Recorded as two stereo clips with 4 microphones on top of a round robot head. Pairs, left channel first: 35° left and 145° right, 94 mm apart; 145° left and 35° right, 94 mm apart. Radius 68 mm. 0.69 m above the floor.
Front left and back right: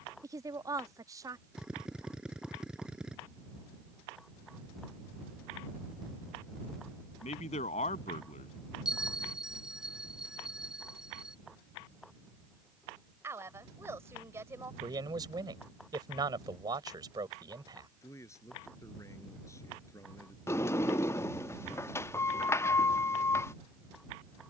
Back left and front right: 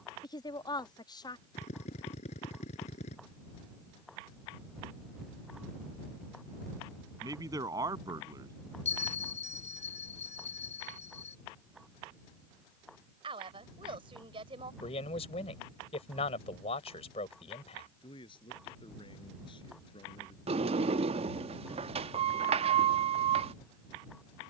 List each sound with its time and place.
0.2 s a woman speaking: 175° left
1.6 s a drill: 135° left
7.2 s a man speaking: 20° left
8.8 s a bell: 130° left
13.2 s a woman speaking: 75° right
14.8 s a man speaking: 165° left
18.0 s a man speaking: 100° left
20.5 s a sliding door: 25° right